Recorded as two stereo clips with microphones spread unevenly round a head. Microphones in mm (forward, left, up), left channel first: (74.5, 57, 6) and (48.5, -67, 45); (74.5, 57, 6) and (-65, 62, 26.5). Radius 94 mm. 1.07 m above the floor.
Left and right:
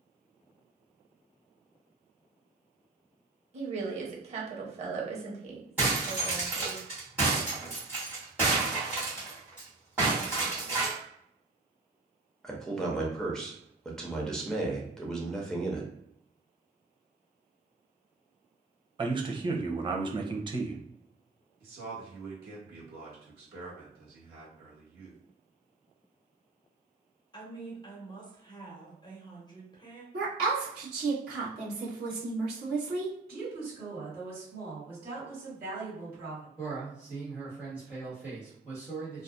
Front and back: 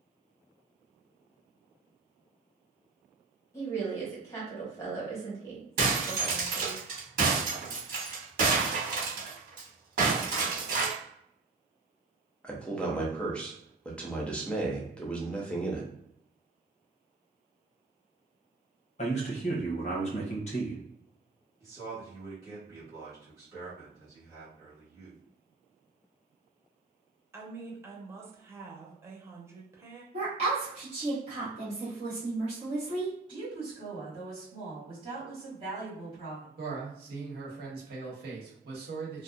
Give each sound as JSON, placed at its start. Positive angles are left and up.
{"t": 3.5, "sound": "a woman speaking", "azimuth_deg": -65, "distance_m": 1.0}
{"t": 5.8, "sound": "breaking glass", "azimuth_deg": -175, "distance_m": 1.2}
{"t": 12.4, "sound": "a man speaking", "azimuth_deg": 45, "distance_m": 0.7}
{"t": 19.0, "sound": "a man speaking", "azimuth_deg": -40, "distance_m": 0.7}
{"t": 21.6, "sound": "a man speaking", "azimuth_deg": -105, "distance_m": 1.3}
{"t": 27.3, "sound": "a woman speaking", "azimuth_deg": 105, "distance_m": 0.9}
{"t": 30.1, "sound": "a woman speaking", "azimuth_deg": -125, "distance_m": 1.2}
{"t": 33.3, "sound": "a woman speaking", "azimuth_deg": -120, "distance_m": 1.8}
{"t": 36.6, "sound": "a man speaking", "azimuth_deg": 170, "distance_m": 1.1}